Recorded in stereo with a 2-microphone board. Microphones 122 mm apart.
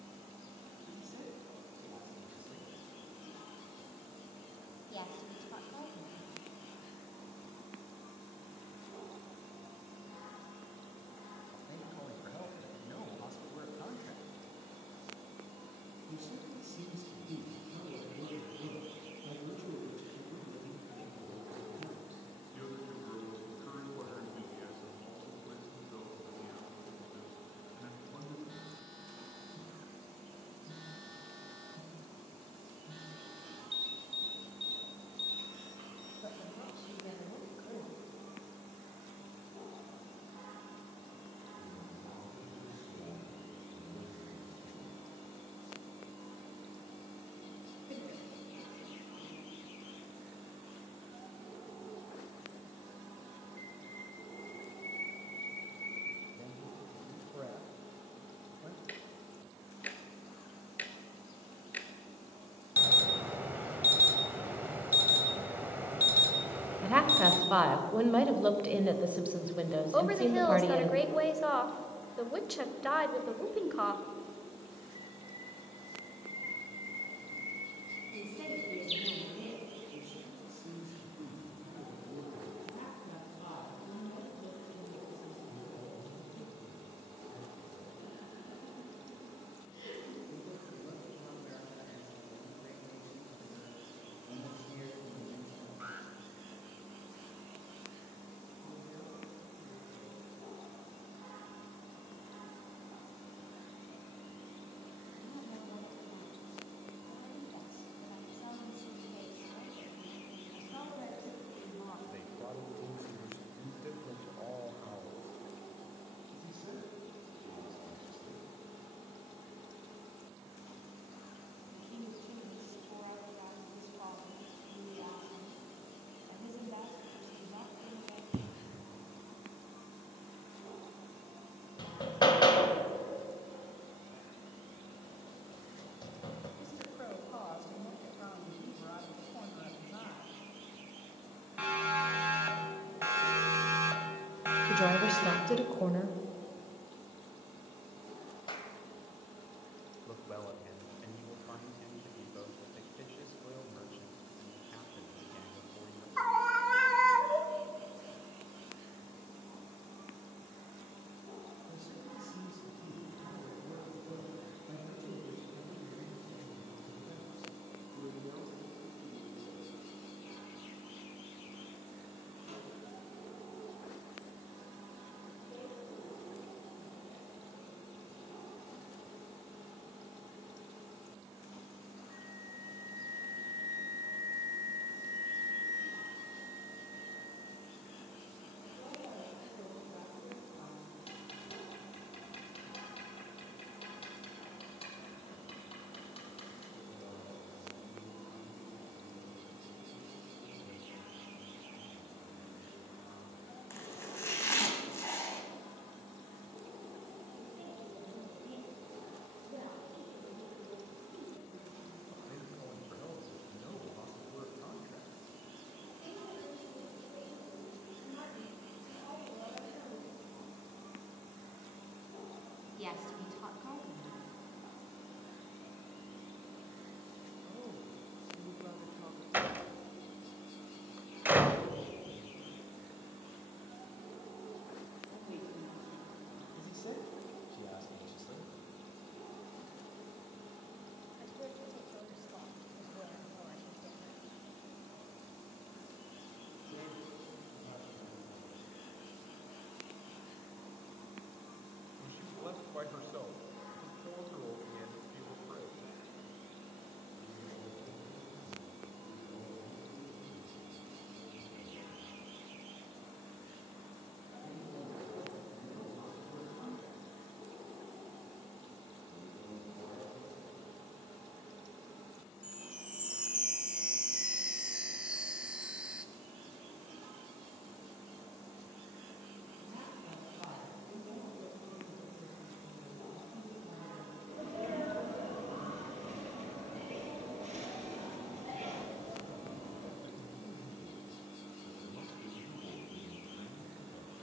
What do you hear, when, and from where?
0.9 s a man speaking: 35° right (ahead or behind), 3 m; by 2.7 s 5° right (ahead or behind), 2 m
4.9 s a woman speaking: 35° left (ahead or behind), 1.6 m
11.5 s a man speaking: 30° left (ahead or behind), 1.6 m
16.1 s a man speaking: 65° right (ahead or behind), 3 m
22.5 s a man speaking: 10° left (ahead or behind), 3.5 m
28.4 s a phone buzzing: 5° left (ahead or behind), 3 m
33.7 s an alarm: 50° right (ahead or behind), 4.5 m
36.2 s a woman speaking: 30° left (ahead or behind), 1.6 m
41.6 s a man speaking: 70° left (ahead or behind), 5.5 m
47.9 s a woman speaking: 70° right (ahead or behind), 5.5 m
53.6 s a bird: 65° right (ahead or behind), 4 m
56.3 s a man speaking: 20° right (ahead or behind), 1.0 m
58.9 s ticking: 15° left (ahead or behind), 1.4 m
62.8 s an alarm: 15° right (ahead or behind), 1.5 m
66.8 s a woman speaking: 10° right (ahead or behind), 1.1 m
69.9 s a woman speaking: centre (ahead or behind), 1.1 m
75.0 s a bird: 55° left (ahead or behind), 3 m
78.1 s a woman speaking: 5° left (ahead or behind), 3 m
79.9 s a man speaking: 60° right (ahead or behind), 5.5 m
82.6 s a woman speaking: 70° left (ahead or behind), 3 m
85.4 s a man speaking: 35° left (ahead or behind), 3.5 m
88.0 s laughter: 35° left (ahead or behind), 6.5 m
90.3 s a man speaking: 20° left (ahead or behind), 4.5 m
95.8 s an alarm: 15° right (ahead or behind), 1.8 m
98.6 s a man speaking: 10° right (ahead or behind), 6 m
105.1 s a woman speaking: 45° left (ahead or behind), 2 m
110.5 s a woman speaking: 20° left (ahead or behind), 2.5 m
112.1 s a man speaking: 20° right (ahead or behind), 1.1 m
116.3 s a man speaking: 40° right (ahead or behind), 3 m
121.7 s a woman speaking: 60° right (ahead or behind), 2 m
128.3 s an explosion: 65° right (ahead or behind), 0.5 m
131.8 s hammering: 35° left (ahead or behind), 1.3 m
136.6 s a woman speaking: 25° left (ahead or behind), 1.8 m
141.6 s a siren: 15° right (ahead or behind), 4 m; by 145.7 s 10° right (ahead or behind), 3.5 m
144.7 s a woman speaking: 5° left (ahead or behind), 0.9 m
148.5 s a clap: 40° left (ahead or behind), 1.6 m
150.1 s a man speaking: 10° left (ahead or behind), 1.4 m
156.2 s a scream: 5° left (ahead or behind), 1.6 m
161.7 s a man speaking: 30° right (ahead or behind), 2.5 m
167.9 s a man speaking: 40° right (ahead or behind), 4 m
172.5 s a snare drum: 65° right (ahead or behind), 3 m
175.4 s a woman speaking: 25° left (ahead or behind), 7 m
182.1 s a flute: 80° left, 4 m
188.6 s a woman speaking: 50° left (ahead or behind), 8 m
191.1 s ticking: 50° left (ahead or behind), 3.5 m
196.7 s a man speaking: 25° left (ahead or behind), 5.5 m
203.7 s chopping: 20° left (ahead or behind), 2 m
207.3 s a woman speaking: 75° right (ahead or behind), 3.5 m
212.1 s a man speaking: 20° left (ahead or behind), 1.6 m
215.9 s a woman speaking: 25° left (ahead or behind), 7 m
222.8 s a woman speaking: 5° right (ahead or behind), 2.5 m
227.4 s a woman speaking: 20° right (ahead or behind), 0.9 m
229.3 s a door slam: 15° right (ahead or behind), 0.7 m
235.1 s a woman speaking: 60° right (ahead or behind), 6 m
236.6 s a man speaking: 40° left (ahead or behind), 1.3 m
241.2 s a woman speaking: 5° right (ahead or behind), 1.5 m
246.7 s a man speaking: 65° left (ahead or behind), 3 m
252.0 s a man speaking: 15° right (ahead or behind), 1.2 m
257.2 s a man speaking: 35° left (ahead or behind), 7.5 m
259.0 s a man speaking: 55° left (ahead or behind), 4 m
264.3 s a man speaking: 15° left (ahead or behind), 6.5 m
269.0 s a man speaking: 20° left (ahead or behind), 6 m
272.4 s a chime: 10° right (ahead or behind), 0.7 m
279.6 s a woman speaking: 55° right (ahead or behind), 3.5 m
284.3 s a sneeze: 75° right (ahead or behind), 4 m
290.0 s a man speaking: 45° left (ahead or behind), 1.9 m